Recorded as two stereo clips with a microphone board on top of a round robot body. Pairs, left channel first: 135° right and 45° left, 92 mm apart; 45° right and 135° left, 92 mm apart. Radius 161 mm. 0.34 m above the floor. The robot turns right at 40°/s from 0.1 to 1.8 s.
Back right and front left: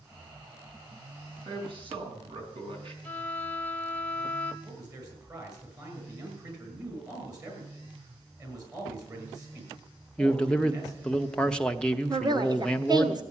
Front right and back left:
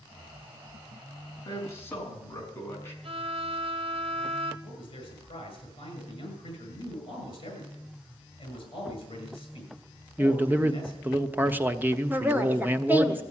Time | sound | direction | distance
1.4 | a man speaking | 5° left | 5.5 m
3.0 | a violin | 150° left | 1.3 m
4.6 | a man speaking | 10° right | 7 m
10.2 | a man speaking | 160° left | 1.1 m
12.1 | a woman speaking | 70° left | 1.8 m